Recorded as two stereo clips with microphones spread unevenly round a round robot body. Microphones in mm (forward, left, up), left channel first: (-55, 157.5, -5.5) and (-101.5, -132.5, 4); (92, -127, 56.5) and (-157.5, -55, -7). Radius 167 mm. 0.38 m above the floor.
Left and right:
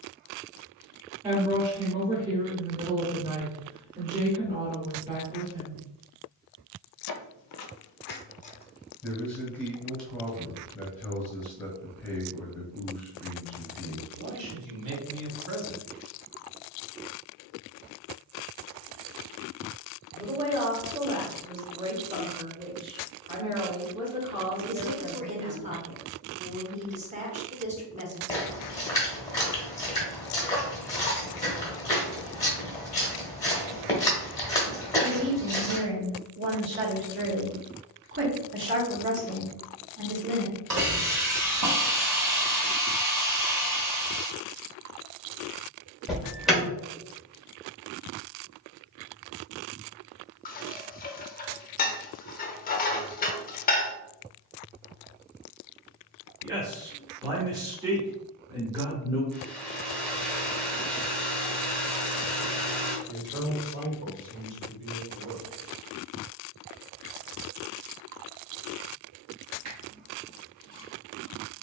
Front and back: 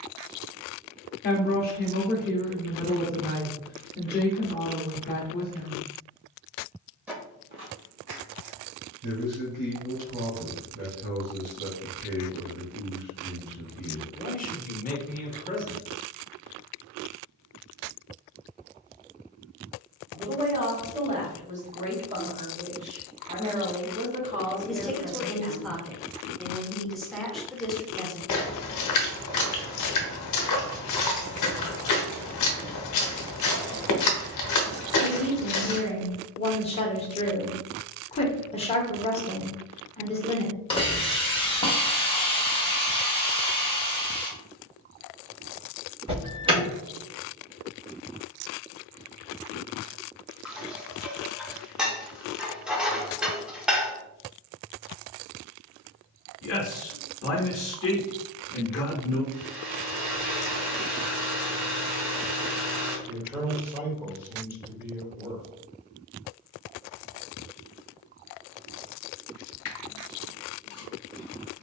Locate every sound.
1.2 s a woman speaking: 35° right, 1.0 m
7.1 s footsteps: 70° left, 0.6 m; by 10.0 s 170° left, 1.5 m
9.0 s a man speaking: 165° left, 2 m
14.2 s a man speaking: 80° right, 1.1 m
20.1 s a woman speaking: 170° right, 1.8 m
24.7 s a woman speaking: 135° right, 1.2 m
28.3 s a splash: 5° left, 0.8 m
35.0 s a woman speaking: 90° right, 1.2 m
40.7 s a hiss: 95° right, 1.3 m
46.1 s an alarm: 170° left, 1.6 m
50.5 s dishes clattering: 105° left, 0.6 m
56.4 s a man speaking: 25° right, 0.9 m
59.3 s a hair dryer: 165° left, 1.9 m
63.1 s a man speaking: 130° right, 1.9 m
69.7 s a squeak: 55° right, 0.7 m